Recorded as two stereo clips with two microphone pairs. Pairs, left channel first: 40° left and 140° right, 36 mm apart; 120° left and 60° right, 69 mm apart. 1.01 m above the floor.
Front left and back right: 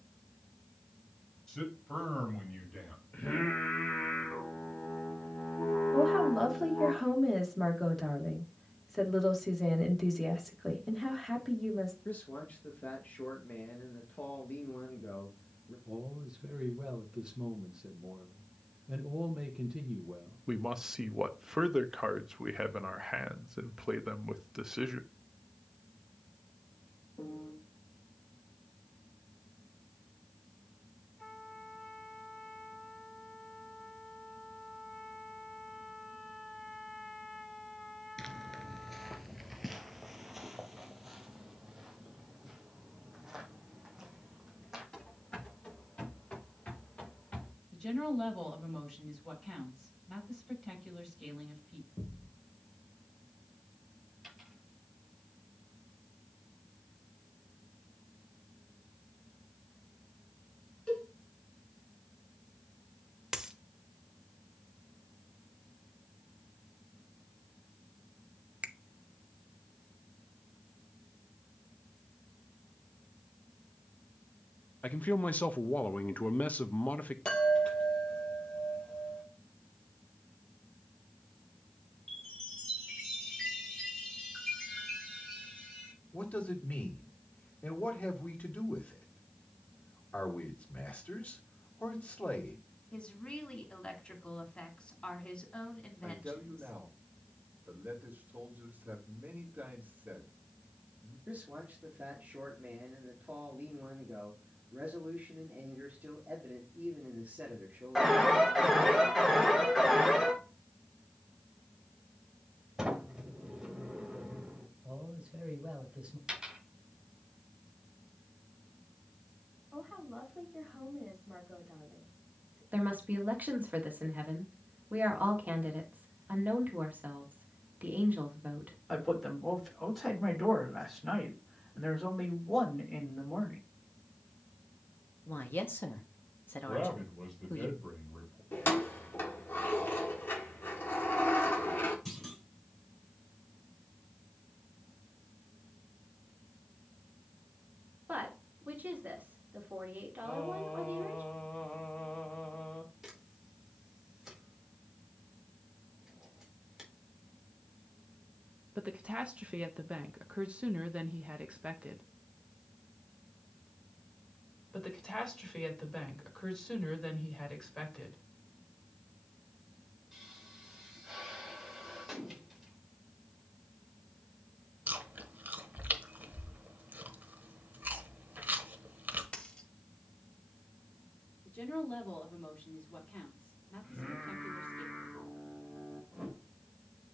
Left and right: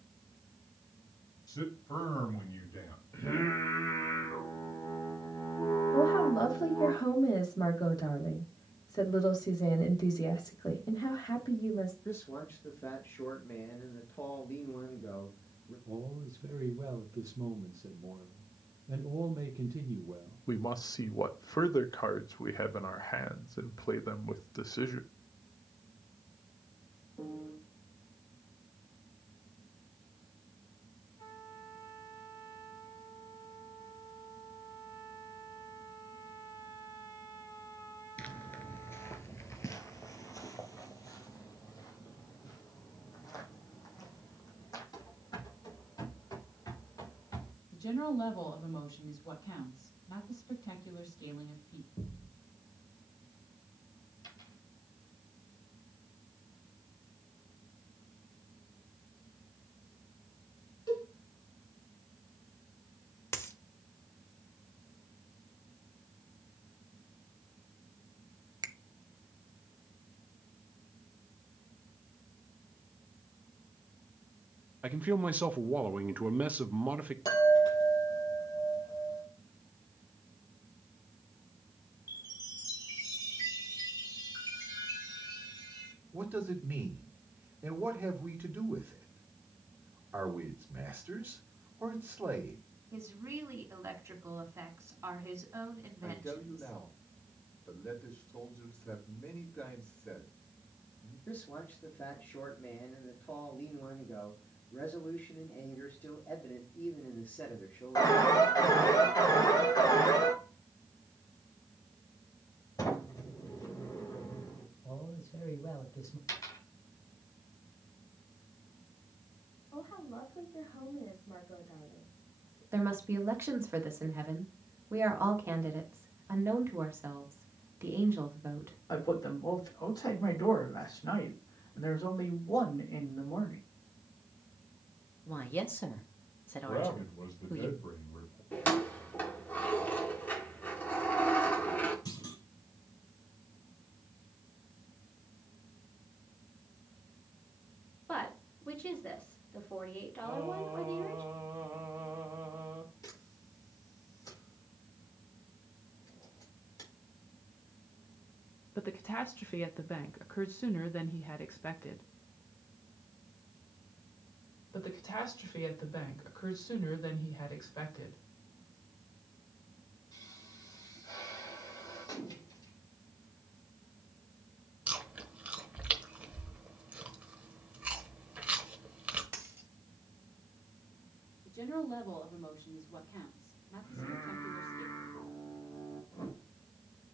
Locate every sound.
1.5 s a man speaking: 115° left, 5 m; by 3.0 s 120° left, 3.5 m
3.1 s singing: 80° left, 3.5 m
5.9 s a woman speaking: 130° left, 1.9 m
12.1 s a man speaking: 75° left, 1.3 m
15.9 s a man speaking: 80° right, 0.9 m
20.5 s a man speaking: 145° left, 0.7 m
27.2 s a piano: 30° left, 1.6 m
31.2 s a trumpet: 120° left, 6 m
38.2 s footsteps: 95° left, 1.0 m; by 44.8 s 145° left, 4 m
44.9 s running footsteps: 105° left, 6 m; by 47.5 s 90° left, 4.5 m
47.7 s a woman speaking: 125° left, 5.5 m
52.0 s a thud: 115° left, 4.5 m
54.2 s a dropped coin: 135° left, 6.5 m
60.9 s a cowbell: 105° left, 3.5 m
63.3 s a dropped coin: 155° left, 0.9 m
68.6 s a finger snap: 85° right, 0.6 m
74.8 s a man speaking: 5° left, 0.7 m
77.2 s a chime: 105° left, 4 m
82.1 s a chime: 115° left, 4.5 m
86.1 s a man speaking: straight ahead, 2 m
92.9 s a woman speaking: 15° right, 2.5 m
96.0 s a man speaking: 175° right, 2.5 m
101.3 s a man speaking: 170° left, 2.5 m
108.0 s an alarm: 130° left, 5 m
112.8 s a sliding door: 150° left, 3 m
114.8 s a man speaking: 165° left, 3.5 m
116.3 s a dropped coin: 150° left, 4 m
119.7 s a woman speaking: 140° left, 6 m
122.7 s a woman speaking: 110° right, 1.7 m
128.9 s a man speaking: 130° left, 4 m
135.3 s a woman speaking: 65° left, 1.3 m
136.7 s a man speaking: 125° left, 5 m
138.5 s keys jangling: 60° left, 1.5 m
142.1 s a clunk: 125° left, 3.5 m
148.1 s a woman speaking: 175° right, 2.5 m
150.2 s singing: 10° right, 1.8 m
153.0 s a camera shutter: 145° left, 4 m
158.8 s a woman speaking: 175° left, 0.6 m
164.7 s a woman speaking: 120° left, 3.5 m
170.1 s a pop: 135° left, 4 m
174.9 s chewing: 125° right, 1.1 m
179.3 s a dropped coin: 10° right, 1.7 m
181.4 s a woman speaking: 85° left, 3 m
183.8 s singing: 130° left, 4 m
186.1 s a whoosh: 145° left, 4 m